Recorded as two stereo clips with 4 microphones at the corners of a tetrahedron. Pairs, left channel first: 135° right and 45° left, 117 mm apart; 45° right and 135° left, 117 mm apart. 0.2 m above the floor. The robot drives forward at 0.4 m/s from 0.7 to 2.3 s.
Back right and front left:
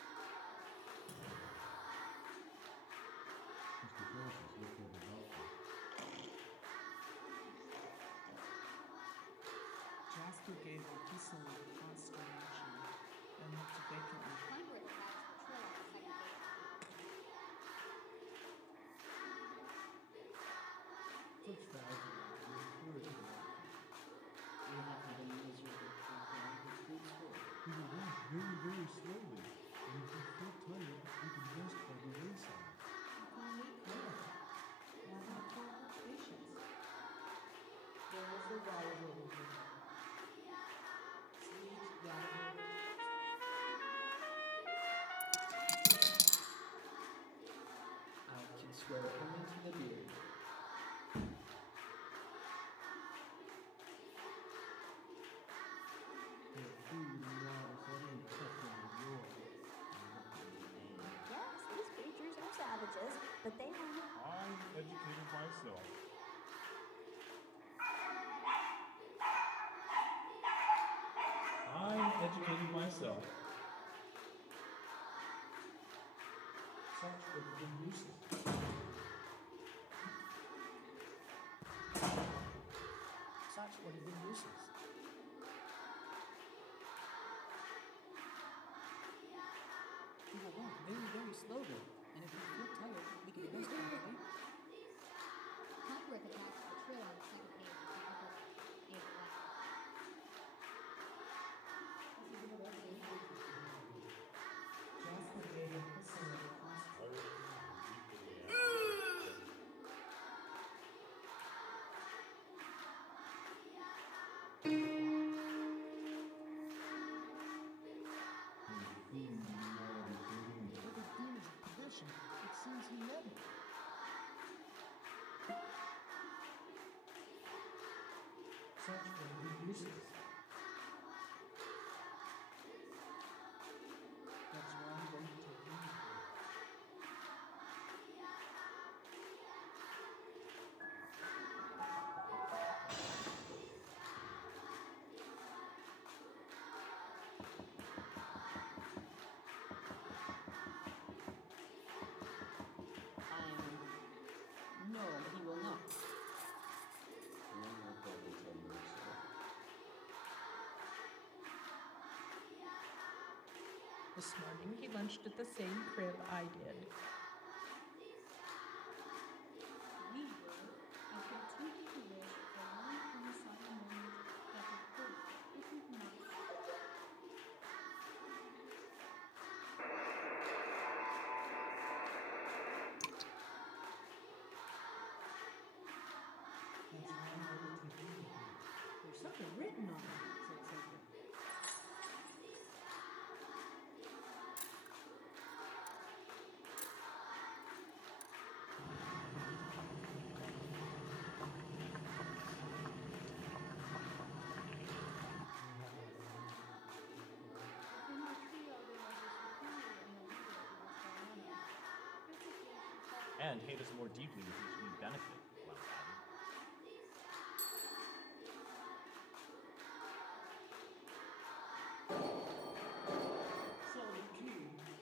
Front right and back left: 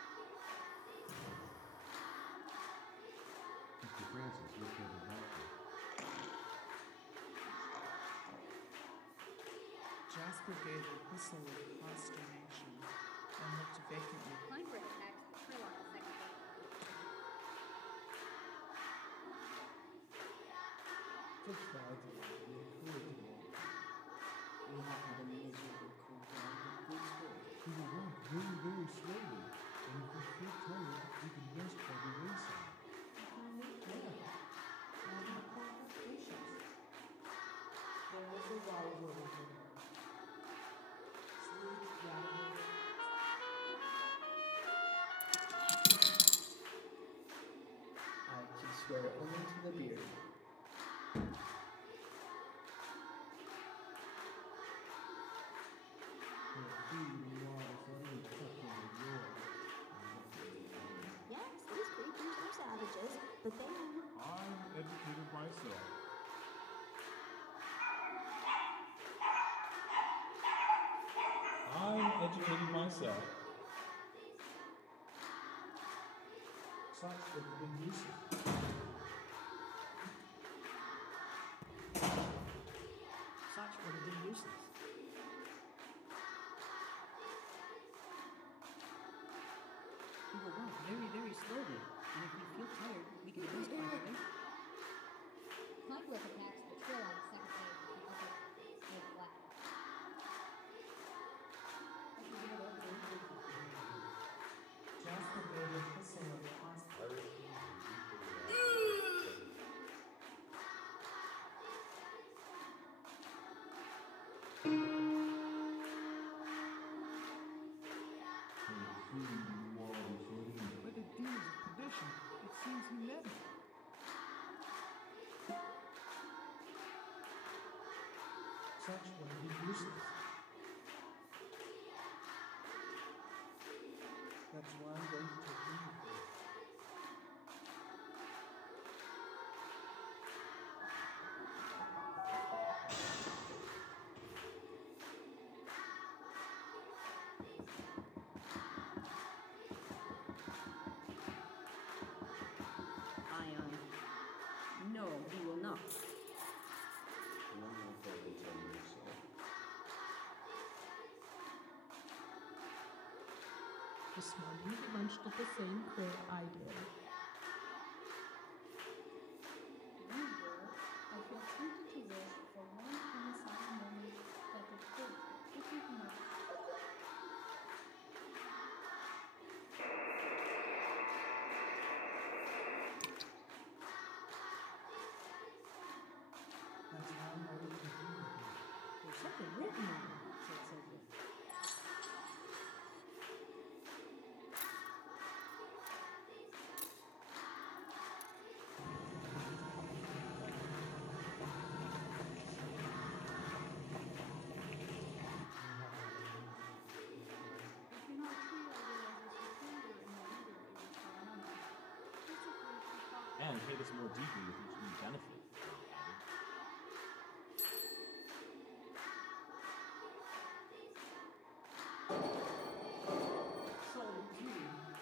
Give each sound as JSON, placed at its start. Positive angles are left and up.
{"t": 1.1, "sound": "a clunk", "azimuth_deg": -50, "distance_m": 6.5}
{"t": 3.8, "sound": "a man speaking", "azimuth_deg": 45, "distance_m": 3.0}
{"t": 5.9, "sound": "a squeak", "azimuth_deg": 30, "distance_m": 6.0}
{"t": 10.1, "sound": "a woman speaking", "azimuth_deg": -135, "distance_m": 1.9}
{"t": 14.5, "sound": "a woman speaking", "azimuth_deg": -150, "distance_m": 2.5}
{"t": 16.8, "sound": "chopping", "azimuth_deg": -45, "distance_m": 5.5}
{"t": 21.4, "sound": "a man speaking", "azimuth_deg": -25, "distance_m": 3.5}
{"t": 24.7, "sound": "a man speaking", "azimuth_deg": -5, "distance_m": 6.0}
{"t": 27.6, "sound": "a man speaking", "azimuth_deg": -35, "distance_m": 2.5}
{"t": 33.2, "sound": "a woman speaking", "azimuth_deg": -50, "distance_m": 7.0}
{"t": 38.1, "sound": "a woman speaking", "azimuth_deg": -45, "distance_m": 6.5}
{"t": 42.1, "sound": "a trumpet", "azimuth_deg": -65, "distance_m": 1.1}
{"t": 45.2, "sound": "a dropped coin", "azimuth_deg": -75, "distance_m": 1.0}
{"t": 48.3, "sound": "a man speaking", "azimuth_deg": 5, "distance_m": 3.0}
{"t": 51.1, "sound": "a gunshot", "azimuth_deg": 40, "distance_m": 0.7}
{"t": 56.5, "sound": "a man speaking", "azimuth_deg": -50, "distance_m": 5.5}
{"t": 61.3, "sound": "a woman speaking", "azimuth_deg": 170, "distance_m": 1.4}
{"t": 64.2, "sound": "a man speaking", "azimuth_deg": 0, "distance_m": 1.7}
{"t": 67.8, "sound": "a dog barking", "azimuth_deg": -35, "distance_m": 8.5}
{"t": 71.7, "sound": "a man speaking", "azimuth_deg": -75, "distance_m": 4.5}
{"t": 76.9, "sound": "a man speaking", "azimuth_deg": -5, "distance_m": 6.5}
{"t": 78.3, "sound": "a door slam", "azimuth_deg": -65, "distance_m": 5.0}
{"t": 83.5, "sound": "a man speaking", "azimuth_deg": 65, "distance_m": 1.3}
{"t": 90.3, "sound": "a man speaking", "azimuth_deg": -150, "distance_m": 1.6}
{"t": 93.2, "sound": "laughter", "azimuth_deg": 5, "distance_m": 4.0}
{"t": 95.9, "sound": "a woman speaking", "azimuth_deg": -5, "distance_m": 3.0}
{"t": 102.2, "sound": "a man speaking", "azimuth_deg": 5, "distance_m": 6.5}
{"t": 105.0, "sound": "a woman speaking", "azimuth_deg": 20, "distance_m": 7.0}
{"t": 106.9, "sound": "a man speaking", "azimuth_deg": 20, "distance_m": 5.5}
{"t": 108.5, "sound": "a scream", "azimuth_deg": -25, "distance_m": 2.5}
{"t": 114.6, "sound": "a piano", "azimuth_deg": -50, "distance_m": 4.0}
{"t": 118.7, "sound": "a man speaking", "azimuth_deg": 30, "distance_m": 5.5}
{"t": 120.8, "sound": "a man speaking", "azimuth_deg": 25, "distance_m": 1.2}
{"t": 125.5, "sound": "a guitar", "azimuth_deg": -45, "distance_m": 1.4}
{"t": 128.8, "sound": "a man speaking", "azimuth_deg": -15, "distance_m": 5.0}
{"t": 134.5, "sound": "a man speaking", "azimuth_deg": -160, "distance_m": 2.0}
{"t": 140.8, "sound": "a piano", "azimuth_deg": -35, "distance_m": 6.5}
{"t": 142.8, "sound": "breaking glass", "azimuth_deg": -40, "distance_m": 7.0}
{"t": 147.4, "sound": "knocking", "azimuth_deg": 180, "distance_m": 1.2}
{"t": 153.3, "sound": "a man speaking", "azimuth_deg": 25, "distance_m": 1.6}
{"t": 155.9, "sound": "cutlery clinking", "azimuth_deg": -40, "distance_m": 1.2}
{"t": 157.5, "sound": "a man speaking", "azimuth_deg": -40, "distance_m": 5.5}
{"t": 164.2, "sound": "a woman speaking", "azimuth_deg": 135, "distance_m": 1.4}
{"t": 170.0, "sound": "a woman speaking", "azimuth_deg": 10, "distance_m": 3.0}
{"t": 176.2, "sound": "a ringtone", "azimuth_deg": -85, "distance_m": 5.0}
{"t": 179.8, "sound": "a buzzer", "azimuth_deg": -60, "distance_m": 3.0}
{"t": 183.0, "sound": "dripping", "azimuth_deg": 175, "distance_m": 0.7}
{"t": 186.9, "sound": "a man speaking", "azimuth_deg": 25, "distance_m": 6.0}
{"t": 189.0, "sound": "a woman speaking", "azimuth_deg": -75, "distance_m": 5.0}
{"t": 191.5, "sound": "keys jangling", "azimuth_deg": -65, "distance_m": 1.2}
{"t": 194.6, "sound": "a camera shutter", "azimuth_deg": -85, "distance_m": 4.5}
{"t": 198.8, "sound": "boiling", "azimuth_deg": -55, "distance_m": 1.6}
{"t": 205.6, "sound": "a man speaking", "azimuth_deg": -80, "distance_m": 7.0}
{"t": 207.9, "sound": "a woman speaking", "azimuth_deg": 175, "distance_m": 1.6}
{"t": 213.4, "sound": "a man speaking", "azimuth_deg": -30, "distance_m": 1.4}
{"t": 217.6, "sound": "a bicycle bell", "azimuth_deg": -55, "distance_m": 4.5}
{"t": 222.1, "sound": "an alarm", "azimuth_deg": -20, "distance_m": 8.0}
{"t": 223.8, "sound": "a man speaking", "azimuth_deg": 10, "distance_m": 5.0}